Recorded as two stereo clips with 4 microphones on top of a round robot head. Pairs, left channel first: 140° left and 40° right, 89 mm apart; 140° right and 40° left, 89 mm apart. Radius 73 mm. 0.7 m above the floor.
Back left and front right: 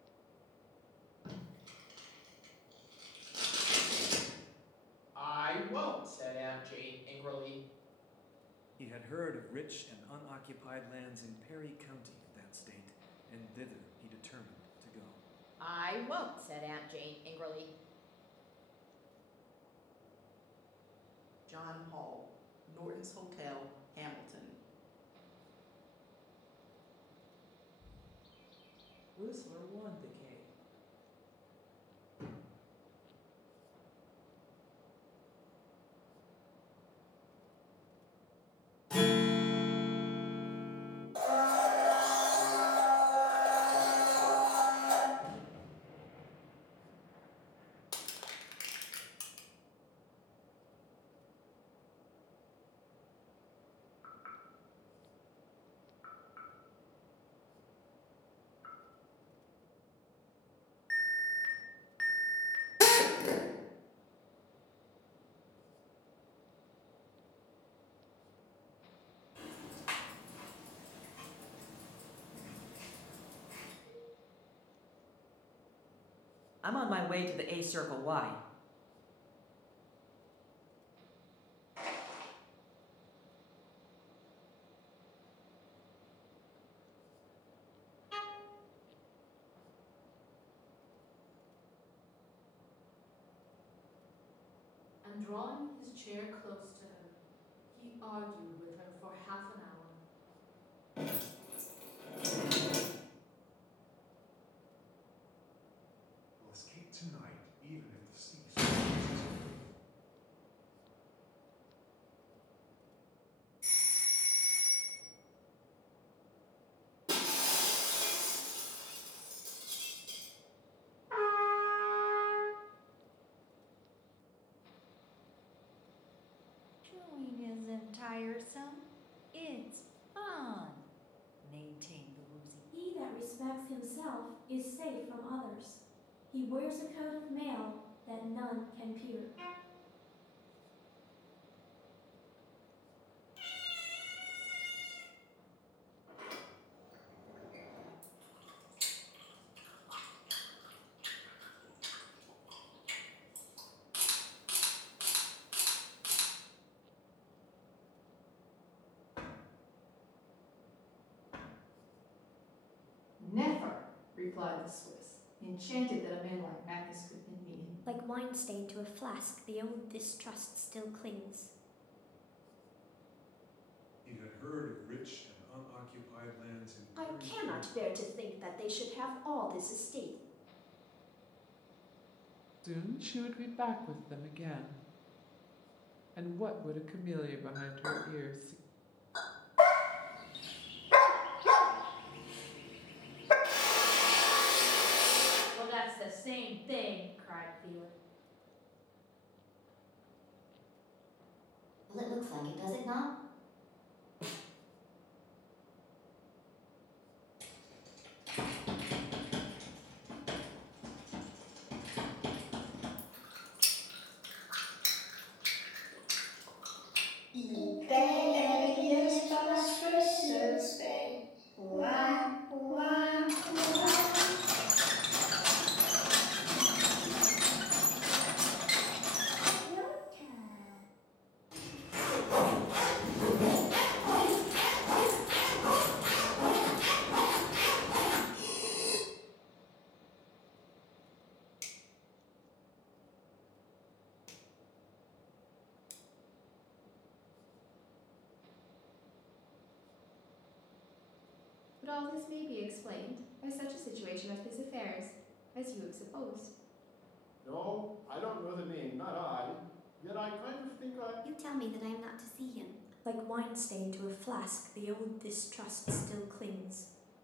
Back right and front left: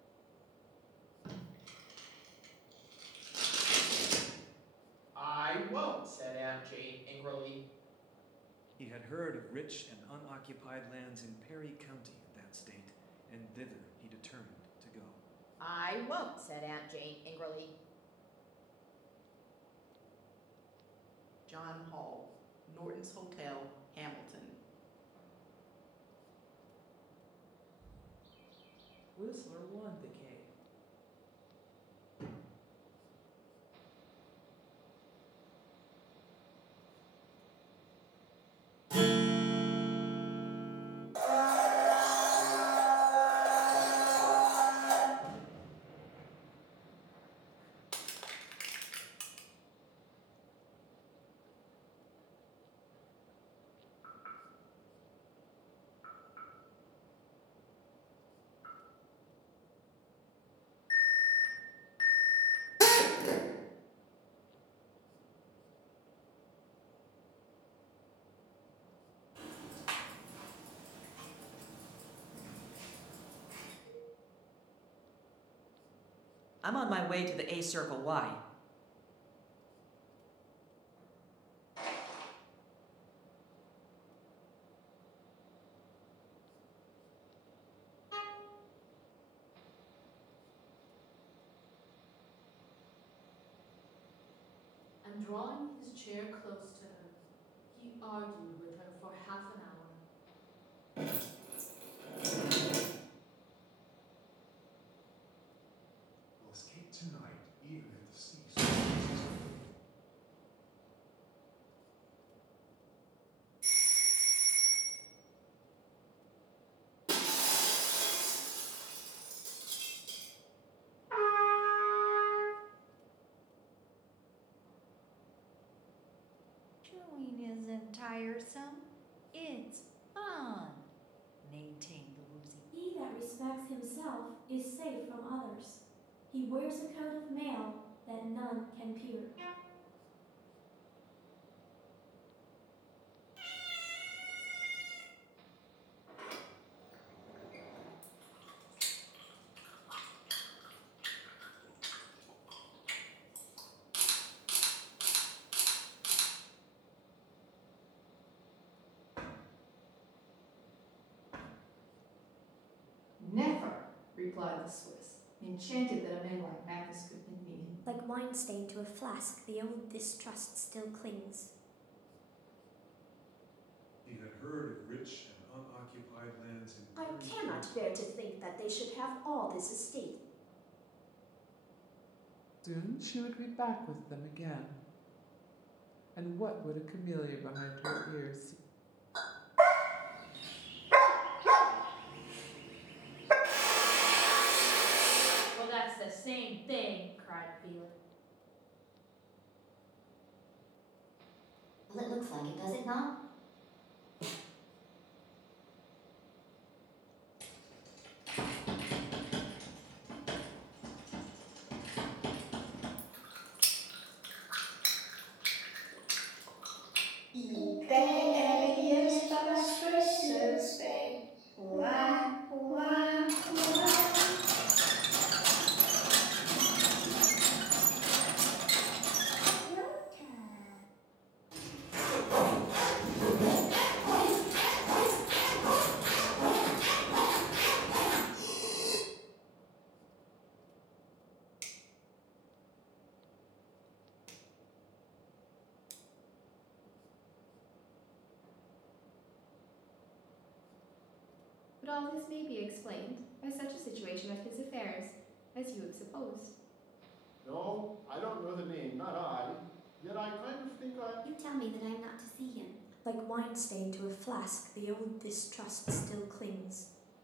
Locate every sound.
1.2 s tape being pulled: straight ahead, 0.8 m
5.2 s a woman speaking: 90° left, 1.5 m
8.8 s a man speaking: 160° left, 0.5 m
15.6 s a woman speaking: 95° right, 0.5 m
21.5 s a woman speaking: 25° right, 0.9 m
27.8 s a bird: 110° left, 0.8 m
29.2 s a woman speaking: 15° right, 0.7 m
32.2 s a thud: 110° right, 1.7 m
38.9 s a guitar: 60° left, 2.5 m
41.1 s a blender: 5° right, 1.2 m
45.2 s a crack: 75° left, 1.2 m
47.9 s crushing: 145° left, 0.8 m
54.0 s knocking: 170° right, 0.9 m
60.9 s an alarm: 140° right, 0.7 m
62.8 s a drill: 175° right, 0.8 m
69.3 s ticking: 75° left, 2 m
73.8 s a cowbell: 80° right, 2.5 m
76.6 s a man speaking: 45° right, 0.6 m
81.8 s crushing: 105° right, 1.4 m
88.1 s a violin: 140° right, 0.6 m
95.0 s a woman speaking: 105° right, 2.0 m
101.0 s dripping: 55° left, 1.7 m
106.4 s a man speaking: 105° right, 1.4 m
108.6 s an explosion: 65° left, 0.8 m
113.6 s a doorbell: 80° left, 2 m
117.1 s breaking glass: straight ahead, 1.1 m
121.1 s a trumpet: 80° right, 1.2 m
126.8 s a woman speaking: 10° right, 0.5 m
132.7 s a woman speaking: 85° left, 2.5 m
139.4 s a violin: 50° left, 0.6 m
143.4 s a cat meowing: 120° left, 0.9 m
146.1 s a sliding door: 75° right, 1.3 m
148.0 s chewing: 60° right, 1.1 m
153.9 s a camera shutter: 25° left, 0.8 m
159.2 s a drawer: 95° left, 0.7 m
163.2 s a woman speaking: 65° left, 1.9 m
167.9 s a woman speaking: 20° left, 0.7 m
174.1 s a man speaking: 125° right, 1.7 m
177.0 s a woman speaking: 105° right, 1.0 m
182.6 s a woman speaking: 110° right, 0.5 m
187.6 s a clink: 85° left, 2 m
189.6 s a dog barking: 105° left, 0.5 m
193.4 s a drill: 105° left, 0.6 m
195.5 s a woman speaking: 95° right, 1.6 m
201.9 s a woman speaking: 80° right, 1.9 m
204.2 s a snare drum: 30° left, 0.6 m
207.4 s a rattle: 90° right, 1.9 m
213.0 s chewing: 15° right, 1.2 m
217.3 s singing: 100° left, 0.8 m
223.3 s cutlery clinking: 40° left, 0.5 m
229.6 s a child speaking: 90° right, 0.9 m
231.5 s a zipper: 40° left, 2 m
238.3 s breathing: 170° right, 0.5 m
241.6 s a finger snap: 100° left, 1.2 m
245.9 s scissors: 85° left, 0.6 m
251.8 s a woman speaking: 80° right, 1.1 m
257.4 s a man speaking: 100° left, 1.2 m
261.2 s a woman speaking: 50° left, 1.0 m
263.1 s a woman speaking: 95° right, 0.7 m
265.9 s a thud: 130° left, 0.9 m